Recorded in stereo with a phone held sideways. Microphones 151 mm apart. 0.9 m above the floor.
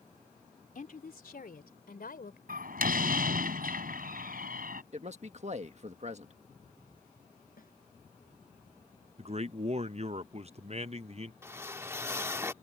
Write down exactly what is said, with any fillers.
Enter this chariot, and I will... It must be clay for the present. The Great War in Europe was demanding the...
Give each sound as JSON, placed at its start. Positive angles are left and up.
{"t": 0.8, "sound": "a woman speaking", "side_deg": 65}
{"t": 2.5, "sound": "a door slam", "side_deg": -70}
{"t": 4.9, "sound": "a man speaking", "side_deg": -50}
{"t": 7.6, "sound": "a snare drum", "side_deg": 70}
{"t": 9.2, "sound": "a man speaking", "side_deg": -45}
{"t": 11.4, "sound": "a whoosh", "side_deg": -15}